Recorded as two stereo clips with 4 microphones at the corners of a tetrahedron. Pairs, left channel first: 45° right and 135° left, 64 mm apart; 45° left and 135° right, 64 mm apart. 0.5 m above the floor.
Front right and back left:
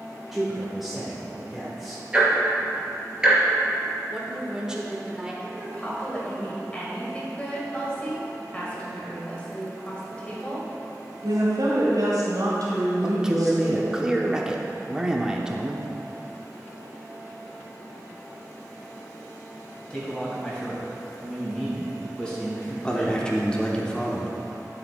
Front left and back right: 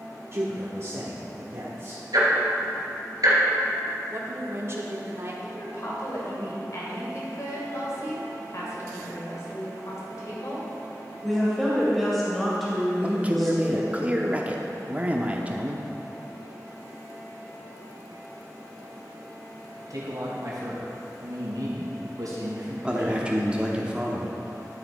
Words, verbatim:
Treatment was saying, yes. What intervention did tonight? Papa let you mean anything good, Elsie? Asked Mister Leslie across the table. We have found it best not to remove the a clear record. Where am I, Jen? Take a walk on my throat. What do you mean? Twisting. Other afternoons like it follow.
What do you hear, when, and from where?
0.3 s a man speaking: 140° right, 1.2 m
2.1 s ticking: 150° right, 2.5 m
4.1 s a woman speaking: 150° right, 1.2 m
5.4 s a woman speaking: 25° left, 2.5 m
11.2 s a woman speaking: 130° left, 1.9 m
13.0 s a man speaking: 160° right, 0.7 m
19.9 s a man speaking: 120° right, 3 m
22.8 s a man speaking: 95° right, 1.0 m